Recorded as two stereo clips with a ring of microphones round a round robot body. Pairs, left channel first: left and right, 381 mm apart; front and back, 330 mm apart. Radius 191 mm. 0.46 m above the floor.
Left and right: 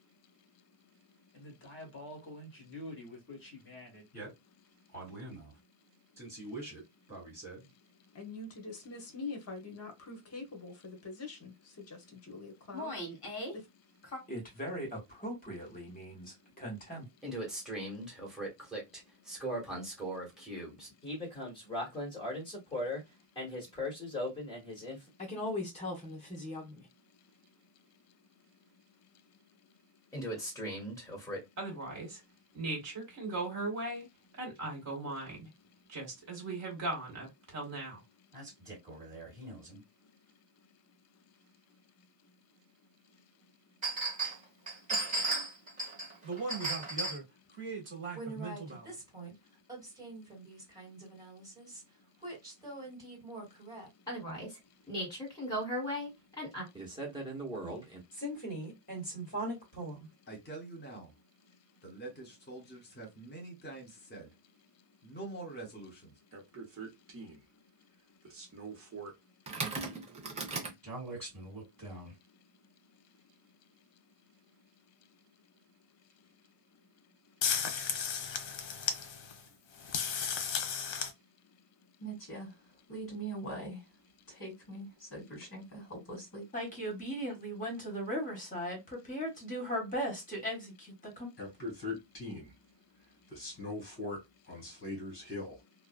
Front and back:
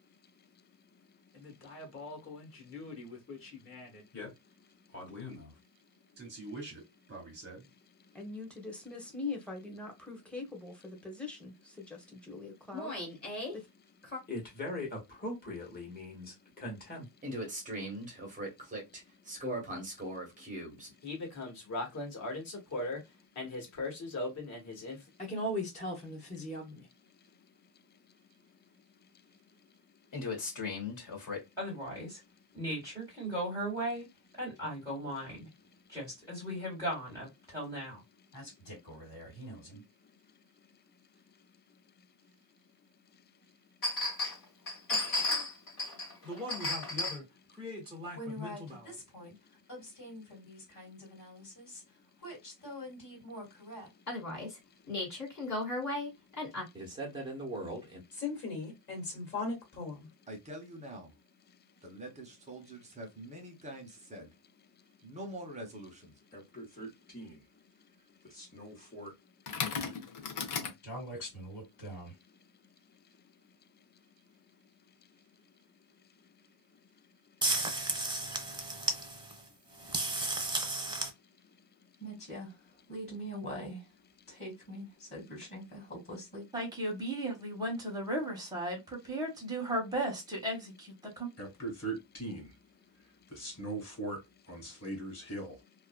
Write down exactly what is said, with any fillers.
And the diabolical ingenuity with which he manned it. Yet, oddly enough, since you wish it, Bobby said. And you to dismiss me if I do not prove capable for the position, suggested Julia Cloud. Moin, eh? Car- it very appropriately means contempt. Into it streamed, over it clicked, score upon score of cubes. He becomes Rockland's ardent supporter, and his purse is open, and his inf- I can always tell from the physiognomy. Into it streamed, over it. Otherwise, nature can go her way, and I go mine, just as we have gone up till now. Ask Dick over there, he knows him. The one without the other creates a lack when of mental balance. When arrived at this point, abstain from these kinds of analysis, which, though indeed more correct. Otherwise, nature can go her way, and I... It is said that in the world... in symphony and symphonic poem. I tell you now, the Lettish soldiers have many times said, no more resolutions. Chapter thirteen, The Snow Fort. John Lexman looked down. Mitya, lead me away. Take me, said Grushenka helplessly. Psyche obediently went to the riverside, prepared to do her best to execute the com- Chapter thirteen, The Snow Fort on Slater's Hill.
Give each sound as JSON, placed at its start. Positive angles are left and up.
{"t": 1.3, "sound": "a man speaking", "azimuth_deg": 40, "distance_m": 1.2}
{"t": 4.1, "sound": "a man speaking", "azimuth_deg": 35, "distance_m": 1.8}
{"t": 6.2, "sound": "a man speaking", "azimuth_deg": -165, "distance_m": 1.5}
{"t": 8.2, "sound": "a woman speaking", "azimuth_deg": 85, "distance_m": 0.8}
{"t": 12.7, "sound": "a woman speaking", "azimuth_deg": 45, "distance_m": 1.3}
{"t": 14.3, "sound": "a man speaking", "azimuth_deg": 40, "distance_m": 1.3}
{"t": 17.2, "sound": "a man speaking", "azimuth_deg": -175, "distance_m": 1.2}
{"t": 21.0, "sound": "a man speaking", "azimuth_deg": 15, "distance_m": 1.3}
{"t": 25.2, "sound": "a woman speaking", "azimuth_deg": 40, "distance_m": 0.8}
{"t": 30.1, "sound": "a man speaking", "azimuth_deg": 10, "distance_m": 1.3}
{"t": 31.6, "sound": "a woman speaking", "azimuth_deg": -75, "distance_m": 1.6}
{"t": 38.3, "sound": "a man speaking", "azimuth_deg": -10, "distance_m": 2.0}
{"t": 43.8, "sound": "a clink", "azimuth_deg": -20, "distance_m": 1.4}
{"t": 46.2, "sound": "a man speaking", "azimuth_deg": -115, "distance_m": 1.3}
{"t": 48.1, "sound": "a woman speaking", "azimuth_deg": -10, "distance_m": 1.9}
{"t": 54.1, "sound": "a woman speaking", "azimuth_deg": 10, "distance_m": 1.7}
{"t": 56.7, "sound": "a man speaking", "azimuth_deg": -140, "distance_m": 0.8}
{"t": 58.1, "sound": "a woman speaking", "azimuth_deg": 35, "distance_m": 1.6}
{"t": 60.3, "sound": "a man speaking", "azimuth_deg": 130, "distance_m": 0.9}
{"t": 66.3, "sound": "a man speaking", "azimuth_deg": -55, "distance_m": 1.0}
{"t": 69.5, "sound": "typing on a keyboard", "azimuth_deg": -20, "distance_m": 0.5}
{"t": 70.8, "sound": "a man speaking", "azimuth_deg": -5, "distance_m": 2.0}
{"t": 77.4, "sound": "frying", "azimuth_deg": 100, "distance_m": 0.6}
{"t": 82.0, "sound": "a woman speaking", "azimuth_deg": 45, "distance_m": 1.7}
{"t": 86.5, "sound": "a woman speaking", "azimuth_deg": 120, "distance_m": 1.0}
{"t": 91.4, "sound": "a man speaking", "azimuth_deg": 40, "distance_m": 1.6}